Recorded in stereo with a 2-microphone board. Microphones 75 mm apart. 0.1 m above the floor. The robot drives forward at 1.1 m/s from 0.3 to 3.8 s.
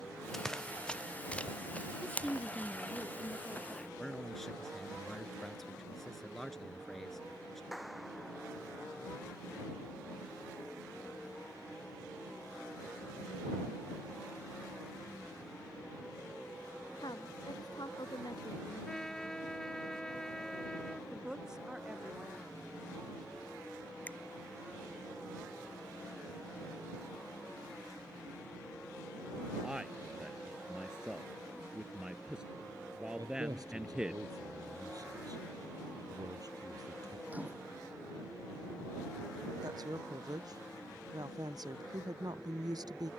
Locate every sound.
0.3 s running footsteps: 5° left (ahead or behind); by 3.0 s 20° left (ahead or behind)
2.0 s a woman speaking: 5° left (ahead or behind)
4.0 s a man speaking: 5° left (ahead or behind)
7.7 s a clap: centre (ahead or behind)
17.0 s a woman speaking: 65° left (ahead or behind)
18.8 s a trumpet: 10° left (ahead or behind)
21.1 s a woman speaking: 10° right (ahead or behind)
24.1 s a finger snap: 25° left (ahead or behind)
29.6 s a man speaking: 10° right (ahead or behind)
33.2 s a man speaking: 60° right (ahead or behind)
37.3 s a microwave: 20° right (ahead or behind)
39.6 s a woman speaking: 60° right (ahead or behind)